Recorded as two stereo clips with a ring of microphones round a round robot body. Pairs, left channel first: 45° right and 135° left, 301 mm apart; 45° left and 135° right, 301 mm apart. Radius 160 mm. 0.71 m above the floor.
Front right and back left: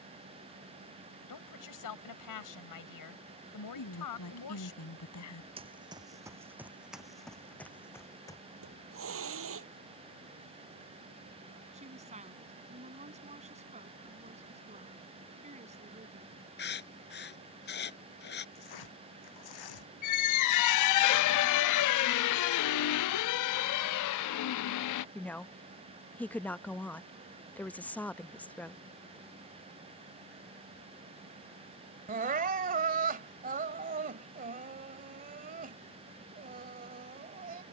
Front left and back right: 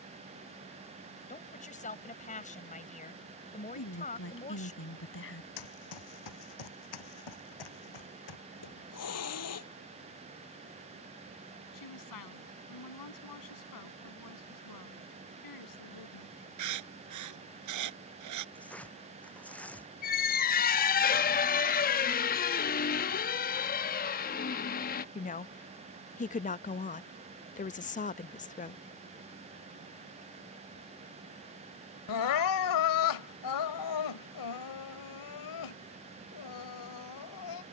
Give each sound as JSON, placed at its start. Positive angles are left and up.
{"t": 1.3, "sound": "a woman speaking", "azimuth_deg": -20}
{"t": 3.8, "sound": "a woman speaking", "azimuth_deg": -5}
{"t": 5.6, "sound": "running footsteps", "azimuth_deg": 60}
{"t": 8.5, "sound": "a hiss", "azimuth_deg": 85}
{"t": 11.7, "sound": "a woman speaking", "azimuth_deg": 65}
{"t": 16.6, "sound": "writing", "azimuth_deg": -105}
{"t": 18.6, "sound": "tearing paper", "azimuth_deg": -40}
{"t": 20.0, "sound": "a squeak", "azimuth_deg": -15}
{"t": 25.1, "sound": "a woman speaking", "azimuth_deg": 35}
{"t": 32.1, "sound": "crying", "azimuth_deg": 70}